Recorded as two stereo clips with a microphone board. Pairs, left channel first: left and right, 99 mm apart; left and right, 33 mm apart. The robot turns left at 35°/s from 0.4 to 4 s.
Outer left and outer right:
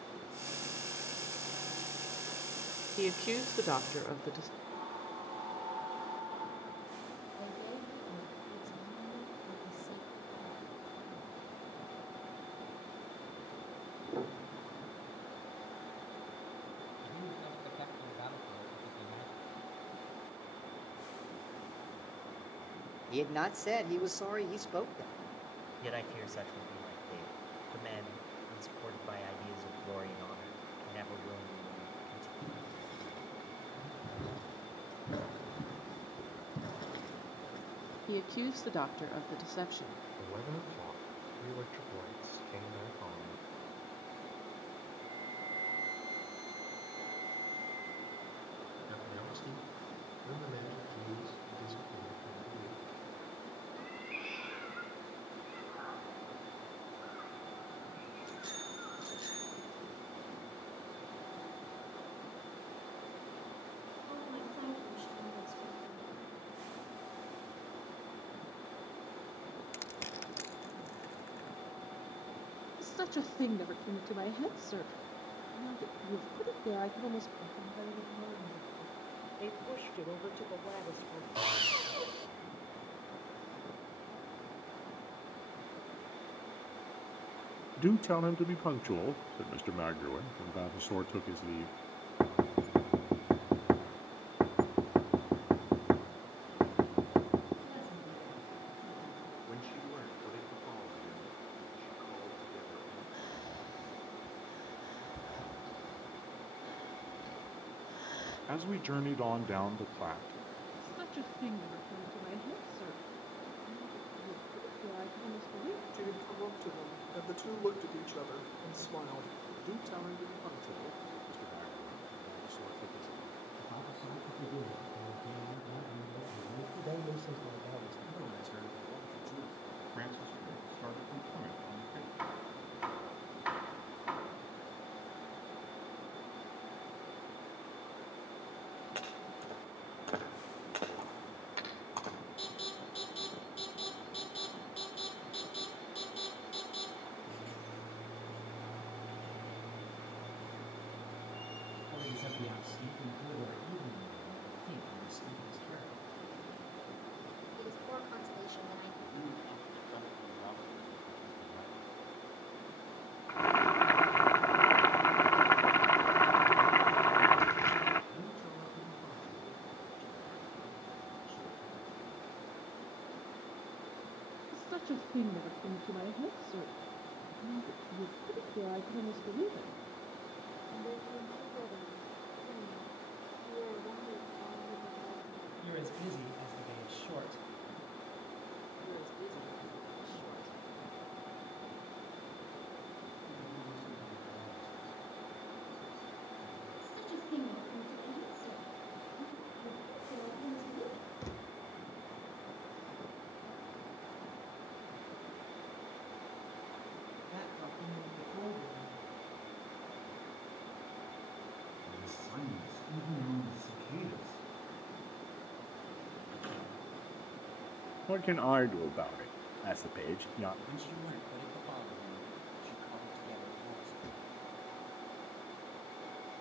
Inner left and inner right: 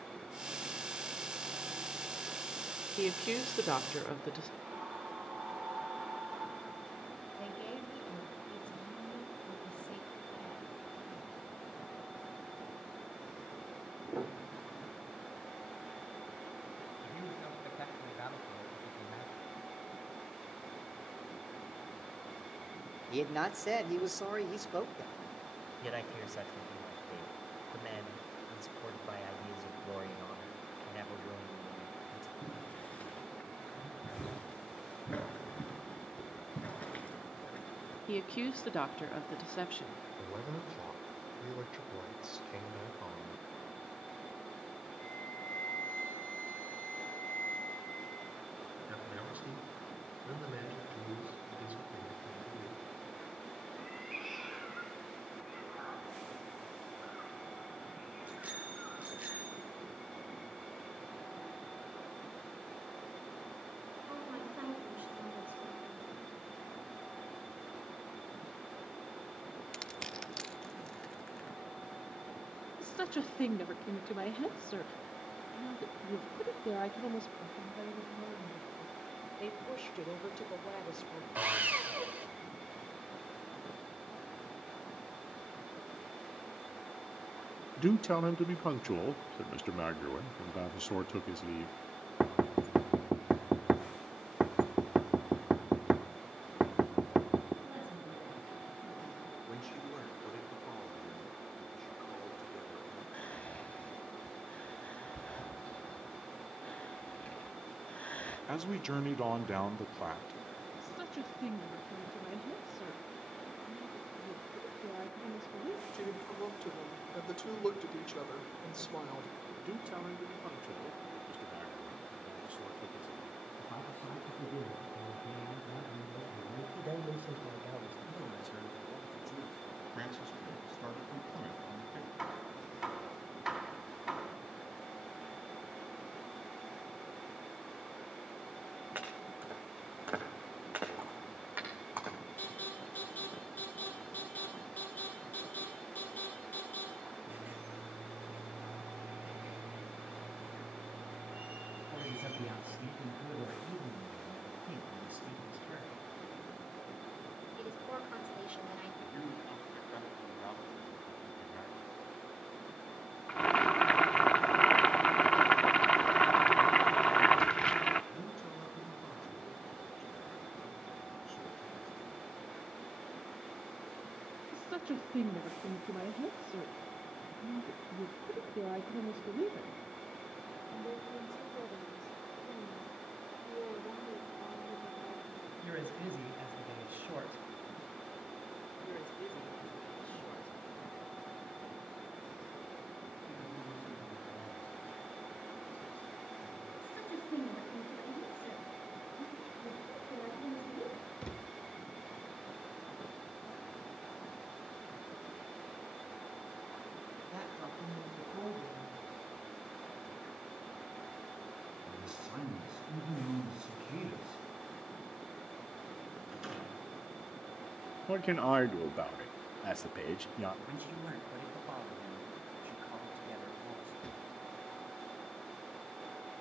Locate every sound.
3.0 s a woman speaking: straight behind, 1.1 m; by 4.5 s 140° left, 1.1 m
4.6 s a scream: 65° right (ahead or behind), 6.5 m
7.4 s a woman speaking: 40° left (ahead or behind), 3 m
14.1 s a piano: 30° right (ahead or behind), 0.6 m
17.0 s a man speaking: 75° left (ahead or behind), 2.5 m
23.1 s a man speaking: 5° right (ahead or behind), 1.1 m
25.8 s a man speaking: centre (ahead or behind), 2.5 m
32.4 s boiling: 45° left (ahead or behind), 5.5 m
38.1 s a woman speaking: 40° left (ahead or behind), 0.8 m
40.2 s a man speaking: 20° right (ahead or behind), 1.7 m
45.0 s a flute: 85° left, 7.5 m
48.9 s a man speaking: 55° right (ahead or behind), 7 m
53.8 s a cat meowing: 5° right (ahead or behind), 2.5 m
58.2 s a bicycle bell: 50° right (ahead or behind), 9.5 m
64.1 s a woman speaking: 70° right (ahead or behind), 7.5 m
69.7 s crushing: 25° left (ahead or behind), 1.1 m
72.8 s a woman speaking: 40° left (ahead or behind), 1.1 m
77.4 s a woman speaking: 40° right (ahead or behind), 2.5 m
79.4 s a woman speaking: 20° left (ahead or behind), 1.4 m
81.3 s sawing: 65° right (ahead or behind), 2.5 m
87.8 s a man speaking: 20° left (ahead or behind), 0.6 m
92.2 s knocking: 25° right (ahead or behind), 0.8 m
97.6 s a woman speaking: 55° right (ahead or behind), 7 m
99.5 s a man speaking: 15° left (ahead or behind), 1.8 m
103.1 s whispering: 45° left (ahead or behind), 3.5 m
108.5 s a man speaking: 15° right (ahead or behind), 0.9 m
110.8 s a woman speaking: 10° right (ahead or behind), 1.0 m
115.9 s a woman speaking: 25° left (ahead or behind), 2 m
119.6 s a man speaking: 40° right (ahead or behind), 1.4 m
123.6 s a man speaking: 75° left (ahead or behind), 5 m
126.8 s a man speaking: 60° right (ahead or behind), 2.5 m
128.1 s a man speaking: centre (ahead or behind), 3 m
129.9 s a man speaking: 20° right (ahead or behind), 3.5 m
132.2 s hammering: 15° right (ahead or behind), 3.5 m
138.9 s chopping: 80° right, 6 m
142.4 s an alarm: 65° left (ahead or behind), 9 m
147.2 s a squeak: 65° right (ahead or behind), 3.5 m
151.9 s a man speaking: 60° right (ahead or behind), 4.5 m
157.6 s a woman speaking: 40° right (ahead or behind), 2.5 m
159.0 s a man speaking: 60° left (ahead or behind), 3.5 m
163.3 s boiling: 30° left (ahead or behind), 0.7 m
168.1 s a man speaking: 10° left (ahead or behind), 7 m
174.5 s a woman speaking: 40° right (ahead or behind), 1.0 m
180.7 s a woman speaking: 15° left (ahead or behind), 1.9 m
185.6 s a man speaking: 70° right (ahead or behind), 3.5 m
188.8 s a man speaking: 50° left (ahead or behind), 1.8 m
193.3 s a man speaking: 70° left (ahead or behind), 5 m
196.8 s a woman speaking: 70° left (ahead or behind), 9 m
201.2 s a thud: 35° left (ahead or behind), 0.7 m
207.3 s a man speaking: 70° right (ahead or behind), 4 m
211.9 s a man speaking: 25° right (ahead or behind), 5 m
216.3 s a rattle: 20° right (ahead or behind), 7.5 m
218.1 s a man speaking: 20° left (ahead or behind), 0.7 m
220.7 s a man speaking: 75° right (ahead or behind), 3.5 m
224.0 s a drawer: 30° left (ahead or behind), 1.8 m